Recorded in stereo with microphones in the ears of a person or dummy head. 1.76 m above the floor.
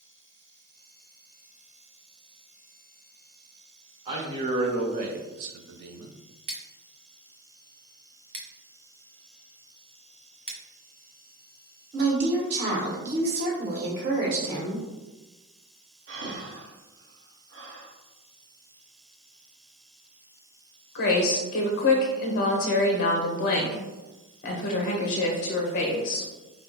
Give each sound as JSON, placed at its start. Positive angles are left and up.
{"t": 4.1, "sound": "a man speaking", "side_deg": -30, "distance_m": 1.1}
{"t": 6.5, "sound": "scissors", "side_deg": -30, "distance_m": 0.6}
{"t": 11.9, "sound": "a woman speaking", "side_deg": -65, "distance_m": 1.7}
{"t": 16.1, "sound": "breathing", "side_deg": -65, "distance_m": 1.5}
{"t": 20.9, "sound": "a woman speaking", "side_deg": 50, "distance_m": 0.8}